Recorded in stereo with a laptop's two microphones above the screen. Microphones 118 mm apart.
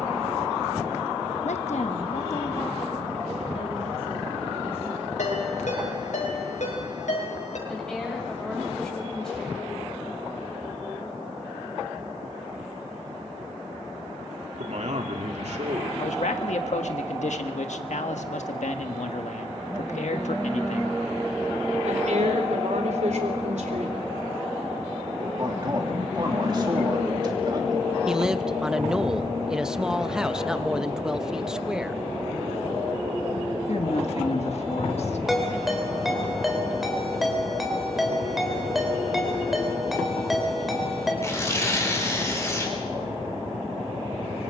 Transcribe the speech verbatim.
I was rapidly approaching the condition in which Alice must have been in Wonderland, prepared for anything. An air of artificial constraint. He lived on a knoll in a small house not more than twelve feet square. You're nothing in the forest.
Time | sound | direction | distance
1.4 | a woman speaking | 75° left (ahead or behind) | 0.7 m
5.2 | a ringtone | 85° left | 7.5 m
7.7 | a woman speaking | 5° left (ahead or behind) | 6 m
14.6 | a man speaking | 70° right (ahead or behind) | 2.5 m
16.0 | a man speaking | 75° left (ahead or behind) | 1.5 m
21.9 | a woman speaking | 75° right (ahead or behind) | 3.5 m
25.2 | a man speaking | 40° right (ahead or behind) | 2.5 m
28.1 | a man speaking | 5° right (ahead or behind) | 0.6 m
33.7 | a woman speaking | 60° left (ahead or behind) | 1.8 m
35.3 | a ringtone | centre (ahead or behind) | 3 m
41.2 | tearing paper | 25° left (ahead or behind) | 3.5 m